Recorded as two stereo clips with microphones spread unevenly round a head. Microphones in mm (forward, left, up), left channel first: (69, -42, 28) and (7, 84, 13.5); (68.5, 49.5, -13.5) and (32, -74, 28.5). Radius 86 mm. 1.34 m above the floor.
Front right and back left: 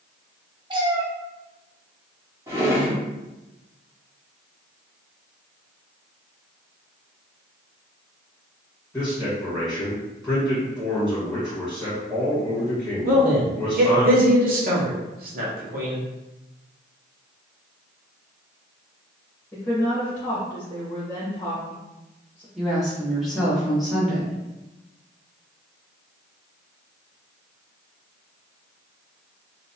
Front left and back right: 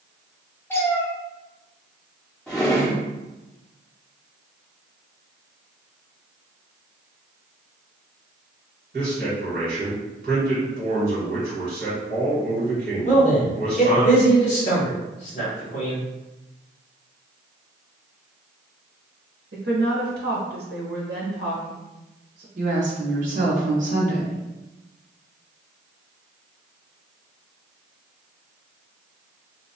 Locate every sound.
0.7 s a cat meowing: 170° left, 0.5 m
2.5 s a drawer: 175° right, 1.0 m
8.9 s a man speaking: 150° right, 1.8 m
13.0 s a man speaking: 105° left, 1.3 m
19.5 s a woman speaking: 145° right, 1.2 m
22.6 s a woman speaking: 155° right, 1.1 m